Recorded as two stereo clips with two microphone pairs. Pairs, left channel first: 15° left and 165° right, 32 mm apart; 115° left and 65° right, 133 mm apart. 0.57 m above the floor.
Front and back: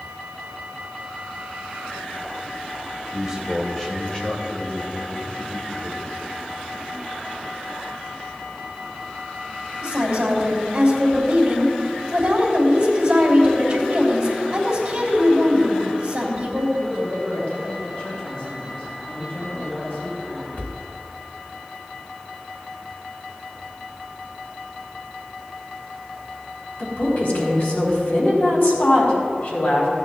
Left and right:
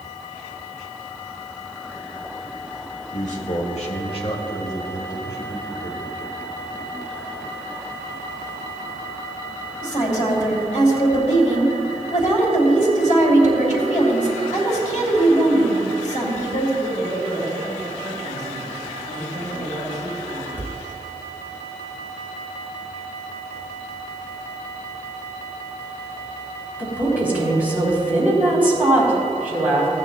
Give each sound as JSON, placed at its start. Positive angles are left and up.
{"t": 3.1, "sound": "a man speaking", "azimuth_deg": 130, "distance_m": 1.3}
{"t": 9.8, "sound": "a woman speaking", "azimuth_deg": 130, "distance_m": 2.5}
{"t": 16.8, "sound": "a man speaking", "azimuth_deg": 60, "distance_m": 3.0}
{"t": 20.5, "sound": "a cupboard door", "azimuth_deg": 40, "distance_m": 0.8}
{"t": 26.8, "sound": "a woman speaking", "azimuth_deg": 15, "distance_m": 3.5}